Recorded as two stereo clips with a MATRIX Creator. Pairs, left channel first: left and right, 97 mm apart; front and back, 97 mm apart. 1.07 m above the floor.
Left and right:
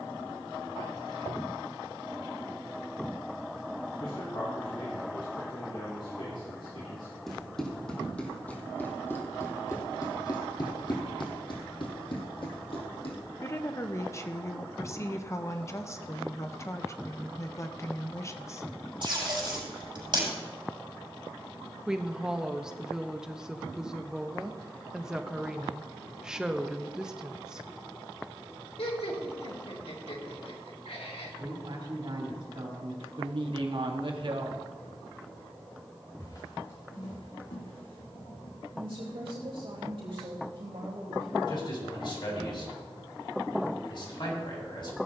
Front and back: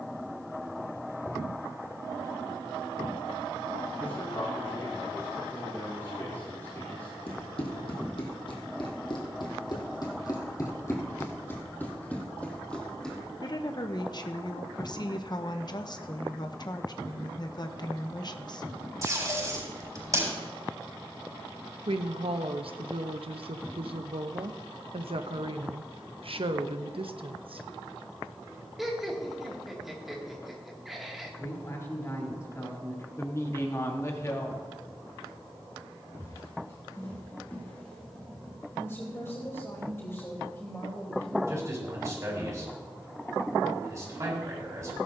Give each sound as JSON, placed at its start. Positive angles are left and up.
{"t": 4.0, "sound": "a man speaking", "azimuth_deg": 65, "distance_m": 3.5}
{"t": 7.3, "sound": "running footsteps", "azimuth_deg": 0, "distance_m": 2.5}
{"t": 13.4, "sound": "a woman speaking", "azimuth_deg": 35, "distance_m": 0.7}
{"t": 19.0, "sound": "tape being pulled", "azimuth_deg": -125, "distance_m": 5.0}
{"t": 21.9, "sound": "a woman speaking", "azimuth_deg": -175, "distance_m": 0.8}
{"t": 28.8, "sound": "laughter", "azimuth_deg": 95, "distance_m": 2.5}
{"t": 31.4, "sound": "a man speaking", "azimuth_deg": -60, "distance_m": 3.5}
{"t": 33.2, "sound": "a woman speaking", "azimuth_deg": -60, "distance_m": 1.4}
{"t": 36.2, "sound": "footsteps", "azimuth_deg": 50, "distance_m": 4.0}
{"t": 38.8, "sound": "a woman speaking", "azimuth_deg": -60, "distance_m": 3.0}
{"t": 41.5, "sound": "a man speaking", "azimuth_deg": 125, "distance_m": 4.5}